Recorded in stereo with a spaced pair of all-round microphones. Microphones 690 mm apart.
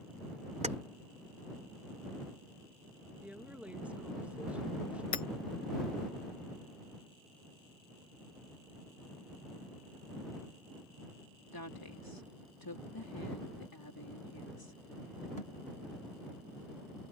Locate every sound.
0.6 s keys jangling: 10° right (ahead or behind)
3.2 s a woman speaking: centre (ahead or behind)
5.1 s hammering: 55° left (ahead or behind)
11.5 s a woman speaking: 30° left (ahead or behind)
15.4 s a thud: 60° left (ahead or behind)